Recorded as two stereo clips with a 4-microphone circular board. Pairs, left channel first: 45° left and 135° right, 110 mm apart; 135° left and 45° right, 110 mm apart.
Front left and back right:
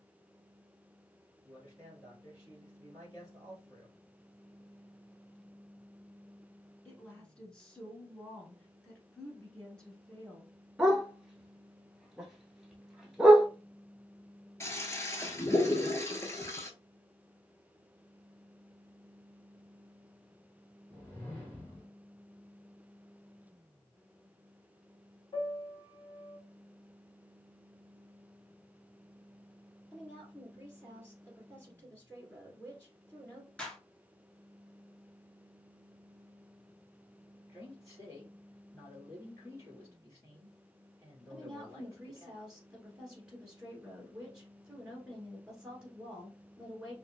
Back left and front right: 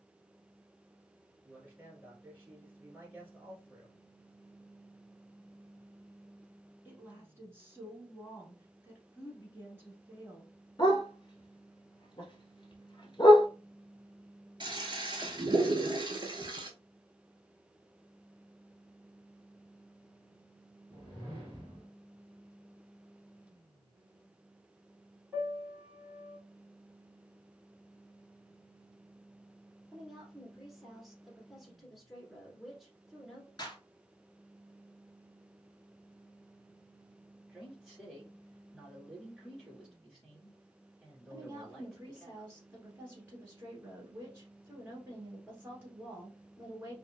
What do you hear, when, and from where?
1.4 s a man speaking: 10° left, 1.9 m
6.8 s a woman speaking: 20° right, 1.2 m
10.8 s a dog barking: 145° left, 0.6 m
14.6 s a toilet flushing: 15° right, 0.6 m
20.9 s a whoosh: 5° right, 1.9 m
25.3 s a piano: 20° left, 1.4 m
29.9 s a woman speaking: 35° left, 1.6 m
33.6 s a clap: 125° left, 1.8 m
37.5 s a man speaking: 35° left, 1.7 m
41.3 s a woman speaking: 65° right, 1.2 m